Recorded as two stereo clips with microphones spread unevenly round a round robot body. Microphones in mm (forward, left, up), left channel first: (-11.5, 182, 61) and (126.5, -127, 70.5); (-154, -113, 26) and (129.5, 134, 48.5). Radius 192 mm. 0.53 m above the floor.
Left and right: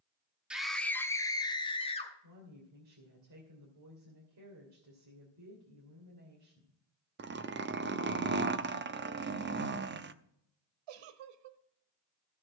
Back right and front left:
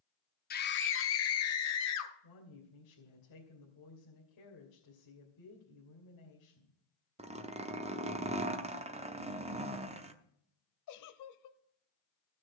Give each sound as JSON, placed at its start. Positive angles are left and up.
{"t": 0.5, "sound": "a scream", "azimuth_deg": -155, "distance_m": 0.9}
{"t": 2.2, "sound": "a woman speaking", "azimuth_deg": -105, "distance_m": 2.5}
{"t": 7.2, "sound": "a zipper", "azimuth_deg": -25, "distance_m": 0.8}
{"t": 10.9, "sound": "a giggle", "azimuth_deg": -90, "distance_m": 0.8}